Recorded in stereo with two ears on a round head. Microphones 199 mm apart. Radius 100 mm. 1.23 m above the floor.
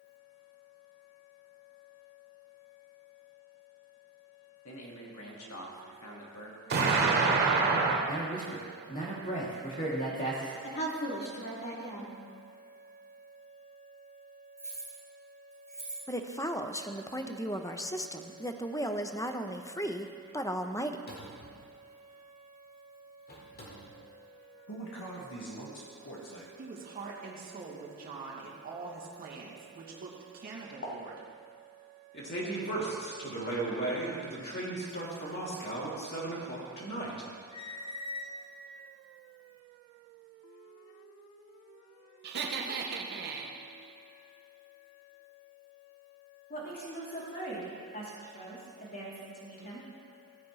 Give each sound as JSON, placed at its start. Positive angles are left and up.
{"t": 4.7, "sound": "a man speaking", "side_deg": 65, "distance_m": 1.8}
{"t": 6.7, "sound": "an explosion", "side_deg": -45, "distance_m": 1.7}
{"t": 8.1, "sound": "a man speaking", "side_deg": 35, "distance_m": 2.5}
{"t": 10.6, "sound": "a woman speaking", "side_deg": 45, "distance_m": 2.5}
{"t": 14.6, "sound": "keys jangling", "side_deg": 15, "distance_m": 3.5}
{"t": 16.1, "sound": "a woman speaking", "side_deg": 15, "distance_m": 0.6}
{"t": 21.1, "sound": "a cupboard door", "side_deg": 45, "distance_m": 2.0}
{"t": 24.7, "sound": "a man speaking", "side_deg": 60, "distance_m": 1.6}
{"t": 26.6, "sound": "a woman speaking", "side_deg": -40, "distance_m": 2.5}
{"t": 30.8, "sound": "a pop", "side_deg": 45, "distance_m": 1.8}
{"t": 32.1, "sound": "a man speaking", "side_deg": 50, "distance_m": 2.5}
{"t": 37.5, "sound": "a squeak", "side_deg": 25, "distance_m": 0.9}
{"t": 42.2, "sound": "laughter", "side_deg": -45, "distance_m": 1.3}
{"t": 46.5, "sound": "a woman speaking", "side_deg": 40, "distance_m": 3.0}